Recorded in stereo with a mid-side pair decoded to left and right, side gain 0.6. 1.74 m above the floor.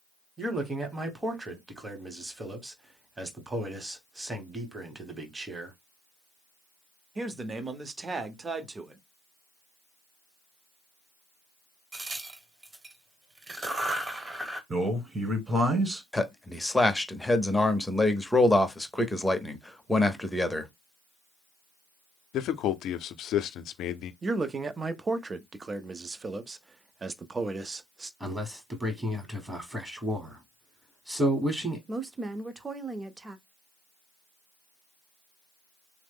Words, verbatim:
"You're looking at my portrait," declared Missus Phillips, as the poetess sank deeper into the big chair. "Here's the name on this tag tied to it." "No," he replies. Cut, and he slashed, and heads and arms and legs rolled off as quick as lightning, one after the other. Difficulty of subsistence made the... "You're looking at my portrait," declared Missus Phillips, as the poetess... "Unless the breaking out of a fresh war. So wishing..." "Most men were toiling at task."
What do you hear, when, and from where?
0.4 s a man speaking: 20° right, 1.1 m
7.2 s a man speaking: 25° right, 0.8 m
11.9 s a crack: 30° right, 1.1 m
14.7 s a man speaking: 20° right, 1.2 m
16.1 s a man speaking: 5° left, 0.7 m
22.3 s a man speaking: 60° left, 0.5 m
24.2 s a man speaking: 25° right, 0.5 m
28.2 s a man speaking: 15° right, 1.1 m
31.9 s a woman speaking: 20° right, 0.7 m